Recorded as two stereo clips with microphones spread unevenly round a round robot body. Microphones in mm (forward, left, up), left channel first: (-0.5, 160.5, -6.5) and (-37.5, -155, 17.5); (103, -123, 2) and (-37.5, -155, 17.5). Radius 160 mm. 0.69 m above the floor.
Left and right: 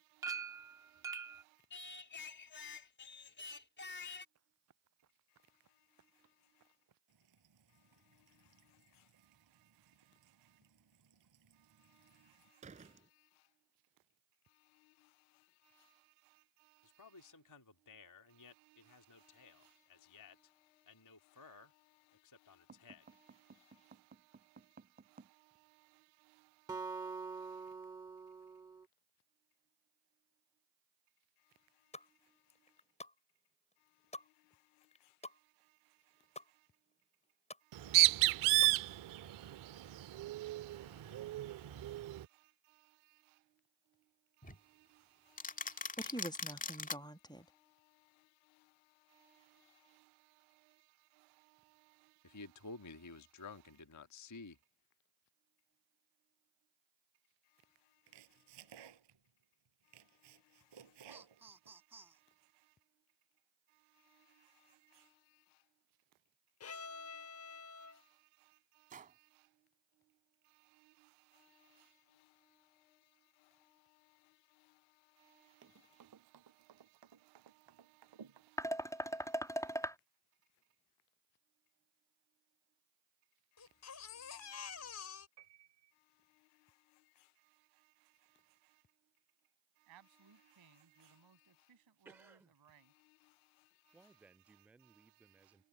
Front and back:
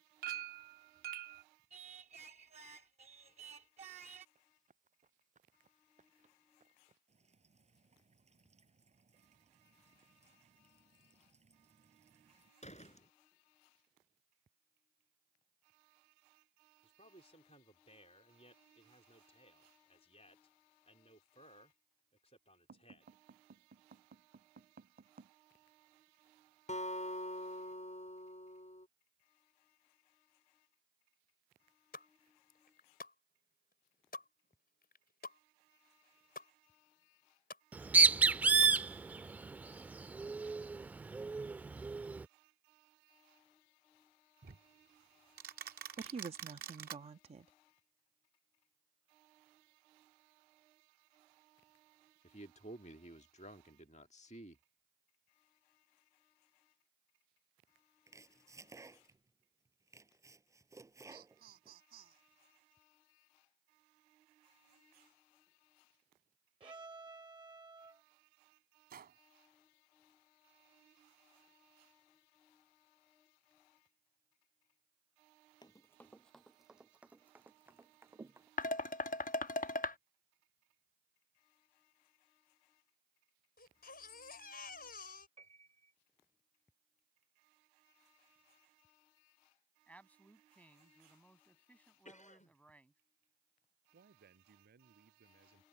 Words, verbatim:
There's probably some kind of a bear, and yet it has no tail, as yet, and no fur, except on its head. But he was nothing daunted. If he had told me that he was drunk and did not see, absolute kings were the most efficient levelers of rank. Why then do men leave them as important?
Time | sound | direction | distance
0.2 | a clink | straight behind | ?
1.7 | singing | 135° left | ?
4.3 | running footsteps | 140° right | ?
7.1 | dripping | 125° right | ?
12.6 | a door slam | 25° right | ?
16.8 | a man speaking | 65° left | ?
22.7 | tapping | 160° right | ?
26.7 | a guitar | 15° right | ?
31.9 | a pop | 15° left | ?
37.7 | a bird | 90° right | ?
44.4 | ticking | 150° left | ?
46.0 | a woman speaking | 150° left | ?
52.2 | a man speaking | 55° left | ?
58.1 | chopping | 100° right | ?
61.1 | laughter | straight behind | ?
66.6 | a violin | 130° left | ?
68.9 | a gunshot | 160° right | ?
75.6 | running footsteps | 50° right | ?
78.6 | dishes clattering | 5° left | ?
83.6 | a baby crying | 40° left | ?
85.4 | a piano | 130° right | ?
89.9 | a man speaking | 70° right | ?
92.0 | a cough | 10° right | ?
93.9 | a man speaking | straight behind | ?